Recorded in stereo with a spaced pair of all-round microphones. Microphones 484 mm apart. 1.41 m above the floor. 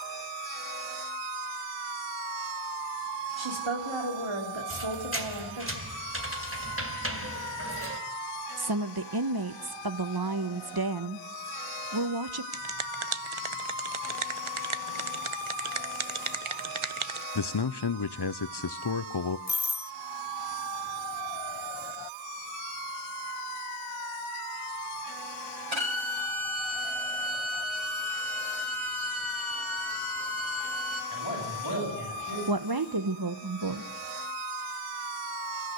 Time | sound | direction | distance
3.4 | a woman speaking | 70° right (ahead or behind) | 4 m
4.7 | a squeak | 25° right (ahead or behind) | 3 m
8.6 | a woman speaking | 50° right (ahead or behind) | 1.1 m
12.5 | a finger snap | 80° right | 1.0 m
17.4 | a man speaking | 55° left (ahead or behind) | 0.7 m
19.5 | a doorbell | 35° left (ahead or behind) | 0.6 m
25.7 | a violin | 65° right (ahead or behind) | 6 m
31.1 | a man speaking | 45° left (ahead or behind) | 9 m
32.5 | a woman speaking | 50° right (ahead or behind) | 1.2 m